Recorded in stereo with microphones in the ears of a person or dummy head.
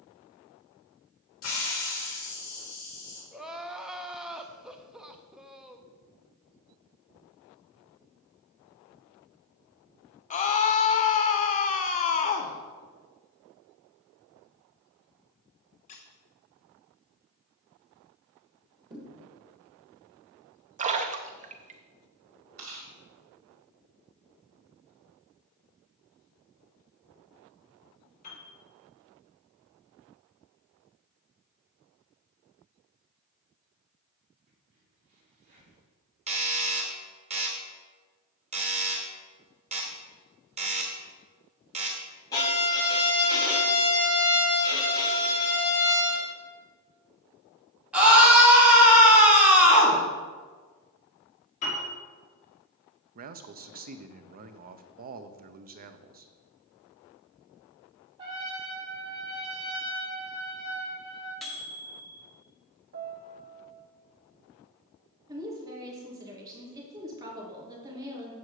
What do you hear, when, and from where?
1.4 s a hiss: 50° left (ahead or behind), 1.8 m
3.3 s crying: centre (ahead or behind), 0.5 m
10.3 s a scream: 40° left (ahead or behind), 0.9 m
15.9 s a squeak: 40° left (ahead or behind), 0.9 m
18.9 s a thud: 10° right (ahead or behind), 1.4 m
20.8 s a splash: 30° right (ahead or behind), 0.7 m
22.6 s chewing: 50° right (ahead or behind), 2 m
28.2 s a piano: 40° left (ahead or behind), 3.5 m
34.5 s a crack: 45° right (ahead or behind), 3 m
36.3 s a doorbell: 25° right (ahead or behind), 1.4 m
42.3 s a violin: 20° left (ahead or behind), 3 m
47.9 s a scream: 10° right (ahead or behind), 3 m
51.6 s a piano: 35° left (ahead or behind), 4 m
53.1 s a man speaking: 35° right (ahead or behind), 0.6 m
58.2 s a trumpet: 30° right (ahead or behind), 4 m
61.4 s a microwave: 5° right (ahead or behind), 2.0 m
62.9 s a piano: 60° right (ahead or behind), 1.5 m
65.3 s a woman speaking: 25° right (ahead or behind), 2 m